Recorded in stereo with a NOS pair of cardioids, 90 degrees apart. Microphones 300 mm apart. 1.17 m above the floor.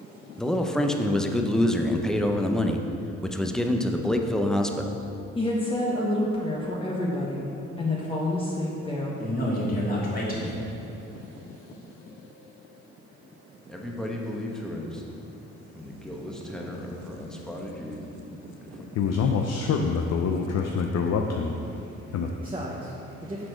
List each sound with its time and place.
0.4 s a man speaking: straight ahead, 0.7 m
5.3 s a woman speaking: 20° left, 1.2 m
9.2 s a man speaking: 30° left, 2.5 m
13.7 s a man speaking: straight ahead, 1.2 m
18.9 s a man speaking: 60° left, 0.6 m
22.4 s a man speaking: 15° right, 1.0 m